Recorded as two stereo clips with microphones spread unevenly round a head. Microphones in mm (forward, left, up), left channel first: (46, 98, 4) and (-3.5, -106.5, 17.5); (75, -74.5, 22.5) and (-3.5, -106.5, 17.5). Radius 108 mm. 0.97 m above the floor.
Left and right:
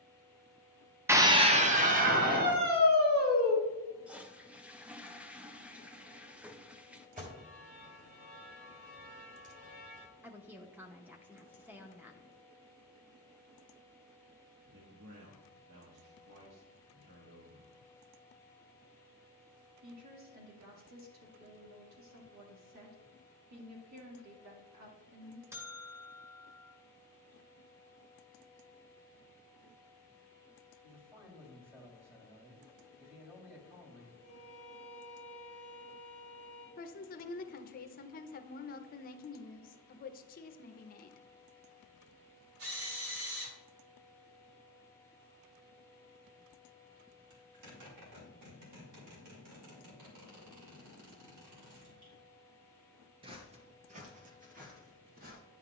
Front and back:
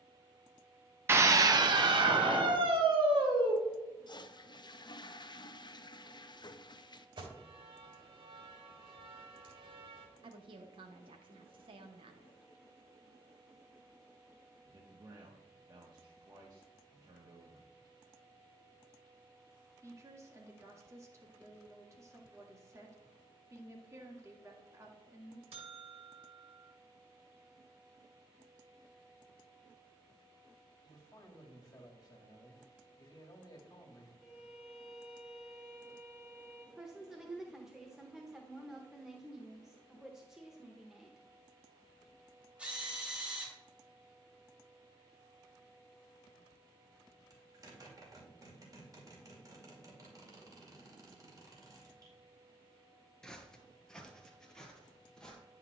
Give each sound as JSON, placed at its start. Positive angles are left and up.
{"t": 1.1, "sound": "a scream", "azimuth_deg": 180, "distance_m": 0.6}
{"t": 4.1, "sound": "a toilet flushing", "azimuth_deg": -20, "distance_m": 0.6}
{"t": 7.2, "sound": "an alarm", "azimuth_deg": -160, "distance_m": 2.0}
{"t": 10.2, "sound": "a woman speaking", "azimuth_deg": 175, "distance_m": 0.6}
{"t": 14.7, "sound": "a man speaking", "azimuth_deg": -120, "distance_m": 1.3}
{"t": 19.8, "sound": "a woman speaking", "azimuth_deg": -105, "distance_m": 2.0}
{"t": 25.5, "sound": "a buzzer", "azimuth_deg": 175, "distance_m": 0.9}
{"t": 30.8, "sound": "a man speaking", "azimuth_deg": -25, "distance_m": 2.0}
{"t": 34.2, "sound": "a violin", "azimuth_deg": -75, "distance_m": 3.0}
{"t": 36.8, "sound": "a woman speaking", "azimuth_deg": 120, "distance_m": 0.7}
{"t": 42.6, "sound": "a drill", "azimuth_deg": -80, "distance_m": 3.0}
{"t": 47.3, "sound": "a zipper", "azimuth_deg": -110, "distance_m": 2.5}
{"t": 53.2, "sound": "footsteps", "azimuth_deg": -50, "distance_m": 1.2}